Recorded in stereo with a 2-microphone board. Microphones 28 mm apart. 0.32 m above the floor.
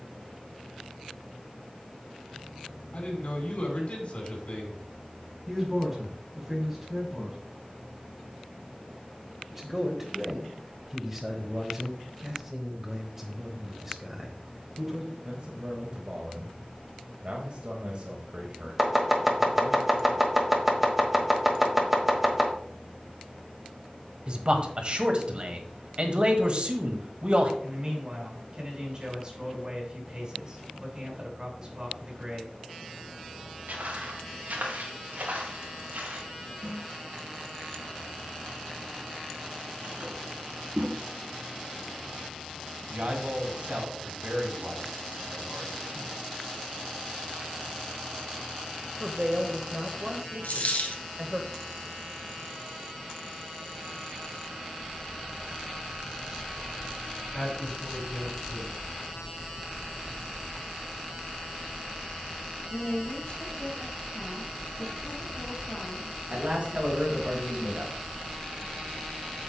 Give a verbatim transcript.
I didn't know you ever did such a thing. He is Vorta, the famous teleport. To go into red, he decided wisely, casting a glance above the sky. Who was the Prince of Merlin fallen? Now he's done myself great hurt. Is but a short delay, and late or soon we all... In the meanwhile, Kennedy and Joe had strolled away a few paces, looking up at a proper spot for the grave. The eyeball itself is very white. Her veil was not once lifted, and her... That was fully veiled too. When they reached the foot of the path, they took the hill down. At last, however, the party was made up.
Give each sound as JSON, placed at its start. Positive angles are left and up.
{"t": 2.9, "sound": "a man speaking", "side_deg": 50, "distance_m": 3.0}
{"t": 5.5, "sound": "a man speaking", "side_deg": -5, "distance_m": 5.0}
{"t": 9.5, "sound": "a man speaking", "side_deg": -10, "distance_m": 1.1}
{"t": 15.2, "sound": "a man speaking", "side_deg": -40, "distance_m": 1.3}
{"t": 18.8, "sound": "chopping", "side_deg": -5, "distance_m": 1.3}
{"t": 24.3, "sound": "a man speaking", "side_deg": -40, "distance_m": 1.4}
{"t": 27.6, "sound": "a man speaking", "side_deg": -30, "distance_m": 3.0}
{"t": 33.7, "sound": "footsteps", "side_deg": -80, "distance_m": 2.5}
{"t": 36.6, "sound": "a toilet flushing", "side_deg": -70, "distance_m": 1.8}
{"t": 42.9, "sound": "a man speaking", "side_deg": -60, "distance_m": 2.5}
{"t": 49.0, "sound": "a woman speaking", "side_deg": -25, "distance_m": 1.1}
{"t": 50.4, "sound": "a dropped coin", "side_deg": 60, "distance_m": 1.2}
{"t": 57.3, "sound": "a man speaking", "side_deg": 20, "distance_m": 3.0}
{"t": 62.7, "sound": "a woman speaking", "side_deg": 45, "distance_m": 3.5}
{"t": 66.3, "sound": "a man speaking", "side_deg": -45, "distance_m": 4.5}